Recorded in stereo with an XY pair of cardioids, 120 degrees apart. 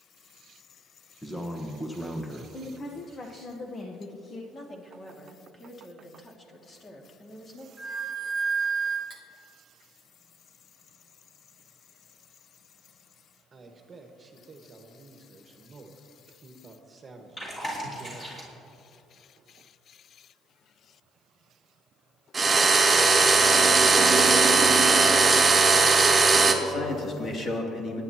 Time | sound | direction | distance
1.2 | a man speaking | 10° left | 1.2 m
2.5 | a woman speaking | 35° left | 1.1 m
4.5 | a woman speaking | 25° left | 2.5 m
7.8 | a flute | 5° right | 2 m
9.1 | cutlery clinking | 55° left | 2.5 m
13.5 | a man speaking | 30° right | 1.6 m
17.4 | chewing | 20° left | 4.5 m
22.3 | a drill | 20° right | 1.6 m
26.6 | a man speaking | 45° left | 2.5 m